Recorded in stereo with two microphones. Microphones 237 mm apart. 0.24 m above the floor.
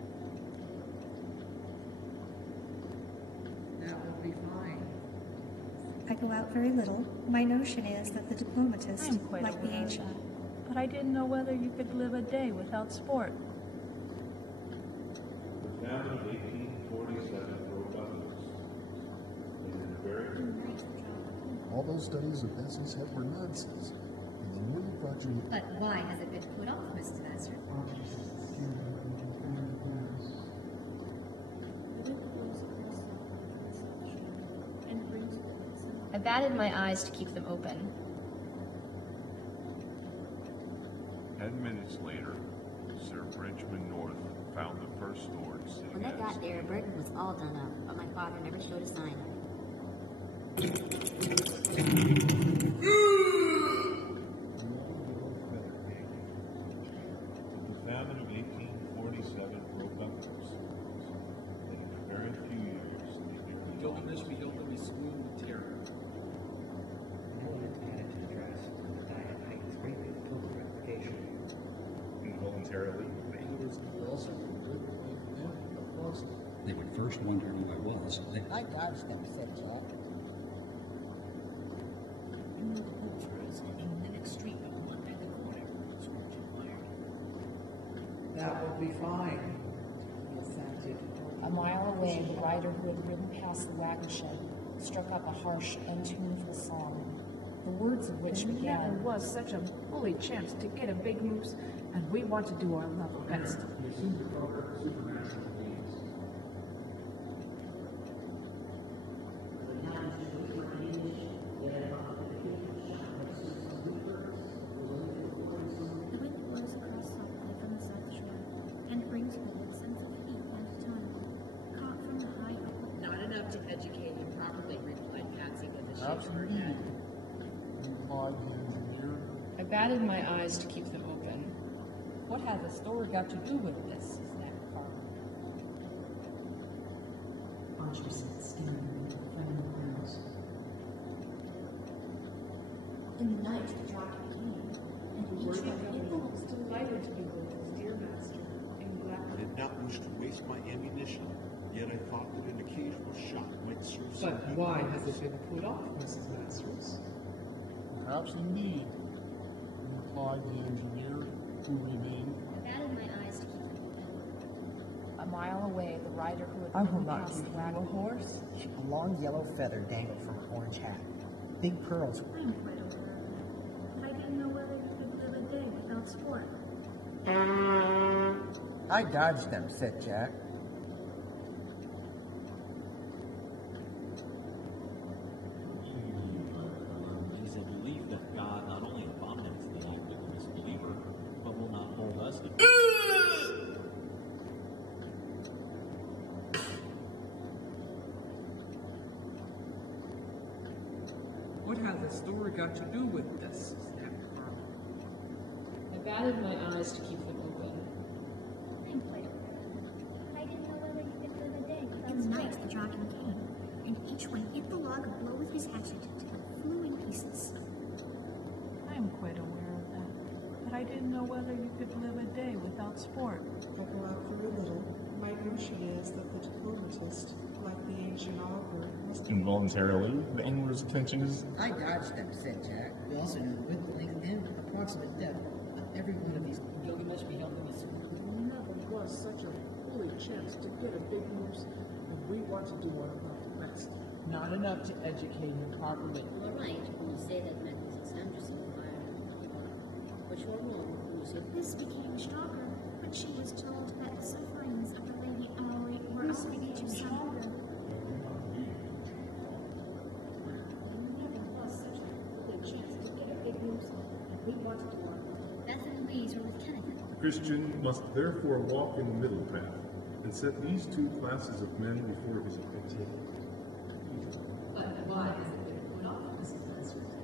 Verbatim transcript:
That will be fine. I go out very little. My notion is that the diplomatist, like the ancient. But I didn't know whether you could live a day without sport. The famine of eighteen forty-seven broke up in the very all those studies of Bessie's head were nonsense. And they really thought you... But why has it been put off, Missus Vassar? I batted my eyes to keep them open. Ten minutes later, Sir Bridgman North found the first sword sitting When I got there, the burden was all done up, but my father never showed a sign of it. The famine of eighteen forty-seven broke up us, and in a very few years, the Gilgamesh be Gilgamesh swooned with terror. Involuntarily, they would first wonder who I was. They... I dodged them, said Jack. In the next street of one at the corner, that will be fine, he assented. A mile away, the rider who had ridden past the wagon shed struck up a harsh and tuneful song, the words of which and began... It was such a bully chance to get a big moose, and we want to do our level best. We seem to cover supernatural beings. The wind blows across softly from the south shore, and brings with it a sense of heat and time, caught from the high upward... Not enough to educate you properly, replied Patsy with a shake of her head. I batted my eyes to keep them open. What has the story got to do with this? snapped Carver. Archer sat staring into the friendly grounds. In the night, the jockey came, and he tried almost delighted to be with his dear master in black. I did not wish to waste my ammunition, yet I thought that an occasional shot might serve. But why has it been put off, Missus Masters? Perhaps indeed, replied the engineer, who remained. I batted my eyes to keep them open. A mile away, the rider who had ridden past the wagon. A horse? A long yellow feather dangled from her orange hat. Big pearls. I'm quite aware of that. I didn't know whether you could live a day without sport. I dodged them, said Jack. What has the story got to do with this? snapped Carver. I batted my eyes to keep them open. I'm quite aware. I didn't know whether you could live a day without sport. In the night, the jockey came, and each one hit the log a blow with his hatchet until it flew in pieces. I'm quite aware of that, but I didn't know whether you could live a day without sport. I go out very little. My notion is that the diplomatist, like the ancient augur, must... Involuntarily, the angler's attention is... I dodged them, said Jack. We also know the width, length, and approximate depth of every one of these. Gilgamesh be Gilgamesh. Never was such a bully chance to get a big moose, and we want to do our level best. Not enough to educate him properly. You are right when you say that Missus Sanderson fired the bar. But you are wrong when you say this became stronger, but she was told that the sufferings of the Lady Aoi were already too stronger. Never was such a good chance to get a big moose, and we want to do our level. Bethany Rees were with Kenneth. The Christian must therefore walk in the middle path, and set these two classes of men before his approach. But why has it been put off, Missus Vassar?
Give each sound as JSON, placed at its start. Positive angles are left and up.
{"t": 3.8, "sound": "a woman speaking", "side_deg": -55, "distance_m": 5.0}
{"t": 6.1, "sound": "a woman speaking", "side_deg": 40, "distance_m": 1.5}
{"t": 9.0, "sound": "a woman speaking", "side_deg": 0, "distance_m": 1.0}
{"t": 15.5, "sound": "a man speaking", "side_deg": 5, "distance_m": 7.0}
{"t": 20.4, "sound": "a woman speaking", "side_deg": -10, "distance_m": 6.0}
{"t": 21.7, "sound": "a man speaking", "side_deg": -15, "distance_m": 1.2}
{"t": 25.5, "sound": "a woman speaking", "side_deg": -45, "distance_m": 2.0}
{"t": 27.7, "sound": "a woman speaking", "side_deg": -45, "distance_m": 5.0}
{"t": 32.0, "sound": "a woman speaking", "side_deg": -70, "distance_m": 4.5}
{"t": 36.1, "sound": "a woman speaking", "side_deg": -5, "distance_m": 1.1}
{"t": 41.4, "sound": "a man speaking", "side_deg": 5, "distance_m": 0.9}
{"t": 45.9, "sound": "a woman speaking", "side_deg": -5, "distance_m": 2.0}
{"t": 50.6, "sound": "dripping", "side_deg": 50, "distance_m": 1.7}
{"t": 52.8, "sound": "a scream", "side_deg": -10, "distance_m": 5.0}
{"t": 54.6, "sound": "a man speaking", "side_deg": -55, "distance_m": 2.0}
{"t": 57.5, "sound": "a man speaking", "side_deg": 30, "distance_m": 1.1}
{"t": 63.7, "sound": "a man speaking", "side_deg": 50, "distance_m": 3.0}
{"t": 67.3, "sound": "a man speaking", "side_deg": -45, "distance_m": 5.5}
{"t": 72.2, "sound": "a man speaking", "side_deg": -5, "distance_m": 3.5}
{"t": 73.9, "sound": "a man speaking", "side_deg": 0, "distance_m": 7.5}
{"t": 76.7, "sound": "a man speaking", "side_deg": 45, "distance_m": 1.8}
{"t": 78.5, "sound": "a woman speaking", "side_deg": 25, "distance_m": 1.1}
{"t": 82.6, "sound": "a man speaking", "side_deg": -35, "distance_m": 2.5}
{"t": 88.3, "sound": "a woman speaking", "side_deg": -10, "distance_m": 6.0}
{"t": 91.4, "sound": "a woman speaking", "side_deg": 35, "distance_m": 1.5}
{"t": 98.3, "sound": "a woman speaking", "side_deg": -10, "distance_m": 1.5}
{"t": 103.1, "sound": "a man speaking", "side_deg": -55, "distance_m": 7.0}
{"t": 109.6, "sound": "a man speaking", "side_deg": -80, "distance_m": 7.5}
{"t": 116.1, "sound": "a woman speaking", "side_deg": 60, "distance_m": 2.5}
{"t": 123.0, "sound": "a woman speaking", "side_deg": 40, "distance_m": 2.0}
{"t": 125.9, "sound": "a man speaking", "side_deg": 20, "distance_m": 1.4}
{"t": 129.6, "sound": "a woman speaking", "side_deg": -35, "distance_m": 1.3}
{"t": 132.3, "sound": "a woman speaking", "side_deg": -25, "distance_m": 1.0}
{"t": 137.8, "sound": "a woman speaking", "side_deg": -75, "distance_m": 5.5}
{"t": 143.2, "sound": "a woman speaking", "side_deg": -15, "distance_m": 7.5}
{"t": 145.3, "sound": "a woman speaking", "side_deg": -40, "distance_m": 6.0}
{"t": 149.3, "sound": "a man speaking", "side_deg": 35, "distance_m": 1.3}
{"t": 154.2, "sound": "a woman speaking", "side_deg": -30, "distance_m": 3.5}
{"t": 157.9, "sound": "a man speaking", "side_deg": -20, "distance_m": 0.9}
{"t": 162.5, "sound": "a woman speaking", "side_deg": 40, "distance_m": 1.8}
{"t": 165.2, "sound": "a woman speaking", "side_deg": 0, "distance_m": 1.2}
{"t": 166.7, "sound": "a woman speaking", "side_deg": -5, "distance_m": 1.2}
{"t": 168.8, "sound": "a man speaking", "side_deg": -15, "distance_m": 1.1}
{"t": 172.3, "sound": "a woman speaking", "side_deg": -60, "distance_m": 3.0}
{"t": 177.3, "sound": "a trumpet", "side_deg": 60, "distance_m": 1.1}
{"t": 178.9, "sound": "a woman speaking", "side_deg": -10, "distance_m": 1.2}
{"t": 185.6, "sound": "a man speaking", "side_deg": -70, "distance_m": 8.0}
{"t": 187.3, "sound": "a man speaking", "side_deg": 30, "distance_m": 2.0}
{"t": 192.6, "sound": "a scream", "side_deg": -25, "distance_m": 1.3}
{"t": 196.5, "sound": "a snare drum", "side_deg": -70, "distance_m": 1.4}
{"t": 201.7, "sound": "a woman speaking", "side_deg": 60, "distance_m": 3.0}
{"t": 205.9, "sound": "a woman speaking", "side_deg": -25, "distance_m": 5.0}
{"t": 208.8, "sound": "a woman speaking", "side_deg": 35, "distance_m": 1.6}
{"t": 212.1, "sound": "a woman speaking", "side_deg": 65, "distance_m": 2.5}
{"t": 218.9, "sound": "a woman speaking", "side_deg": 0, "distance_m": 1.6}
{"t": 223.8, "sound": "a woman speaking", "side_deg": -20, "distance_m": 3.0}
{"t": 229.3, "sound": "a man speaking", "side_deg": -20, "distance_m": 1.0}
{"t": 231.6, "sound": "a woman speaking", "side_deg": -45, "distance_m": 2.0}
{"t": 233.1, "sound": "a man speaking", "side_deg": 45, "distance_m": 2.0}
{"t": 236.7, "sound": "a man speaking", "side_deg": -30, "distance_m": 1.7}
{"t": 238.1, "sound": "a woman speaking", "side_deg": -15, "distance_m": 2.5}
{"t": 244.2, "sound": "a woman speaking", "side_deg": 20, "distance_m": 1.4}
{"t": 246.3, "sound": "a woman speaking", "side_deg": 50, "distance_m": 3.0}
{"t": 251.5, "sound": "a woman speaking", "side_deg": 55, "distance_m": 2.0}
{"t": 256.2, "sound": "a woman speaking", "side_deg": 35, "distance_m": 1.9}
{"t": 257.9, "sound": "a man speaking", "side_deg": -20, "distance_m": 5.5}
{"t": 260.8, "sound": "a woman speaking", "side_deg": -65, "distance_m": 6.0}
{"t": 265.7, "sound": "a woman speaking", "side_deg": 45, "distance_m": 2.0}
{"t": 267.1, "sound": "a man speaking", "side_deg": -55, "distance_m": 2.5}
{"t": 272.7, "sound": "a man speaking", "side_deg": -20, "distance_m": 9.0}
{"t": 274.8, "sound": "a woman speaking", "side_deg": -75, "distance_m": 8.5}